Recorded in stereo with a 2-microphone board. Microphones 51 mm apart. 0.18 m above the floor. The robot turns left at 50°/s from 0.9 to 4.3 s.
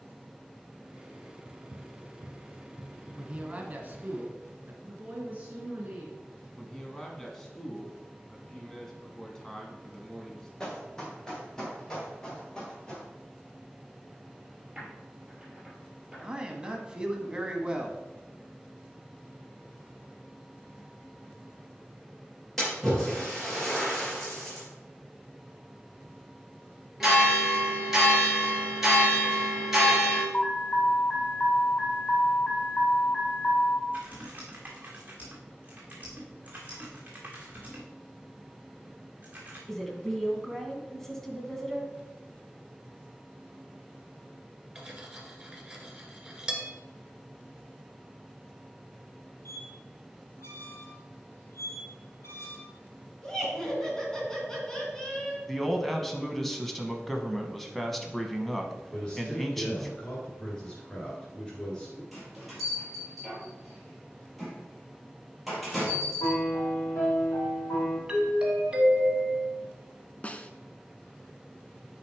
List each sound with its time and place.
1.5 s running footsteps: 45° right (ahead or behind), 0.7 m; by 4.0 s 35° left (ahead or behind), 2 m
3.1 s a man speaking: 15° right, 1.6 m; by 4.7 s 75° right, 1.6 m
4.8 s a woman speaking: 35° right (ahead or behind), 2.5 m
6.5 s a man speaking: 10° left (ahead or behind), 1.6 m
10.6 s running footsteps: 15° left (ahead or behind), 2.5 m
14.8 s typing on a keyboard: 10° right (ahead or behind), 4 m
16.2 s a man speaking: 20° right (ahead or behind), 1.0 m
22.6 s a splash: 5° left (ahead or behind), 4 m
27.0 s a bell: 5° right (ahead or behind), 3 m
30.3 s an alarm: 35° left (ahead or behind), 1.8 m
33.9 s typing on a keyboard: 30° right (ahead or behind), 2.0 m
39.7 s a woman speaking: 10° left (ahead or behind), 1.5 m
44.8 s cutlery clinking: 10° right (ahead or behind), 1.7 m
49.5 s a squeak: 65° left (ahead or behind), 2.5 m
53.2 s laughter: 10° left (ahead or behind), 2 m
55.5 s a man speaking: 5° left (ahead or behind), 1.0 m
58.9 s a man speaking: 20° left (ahead or behind), 2.5 m
62.1 s a bell: centre (ahead or behind), 4 m
66.2 s a piano: 70° left (ahead or behind), 2.5 m
68.1 s a doorbell: 15° right (ahead or behind), 1.5 m
70.2 s a snare drum: 30° left (ahead or behind), 0.5 m